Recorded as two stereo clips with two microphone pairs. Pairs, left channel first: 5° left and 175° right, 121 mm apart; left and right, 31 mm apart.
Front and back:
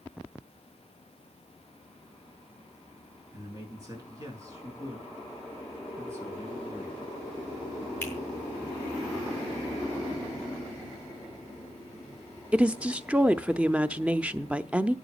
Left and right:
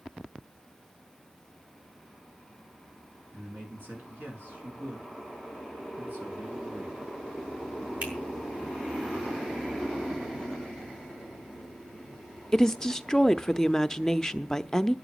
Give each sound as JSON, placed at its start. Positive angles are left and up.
{"t": 3.3, "sound": "a man speaking", "azimuth_deg": -115, "distance_m": 6.5}
{"t": 8.0, "sound": "a finger snap", "azimuth_deg": -70, "distance_m": 6.5}
{"t": 12.5, "sound": "a woman speaking", "azimuth_deg": 125, "distance_m": 0.6}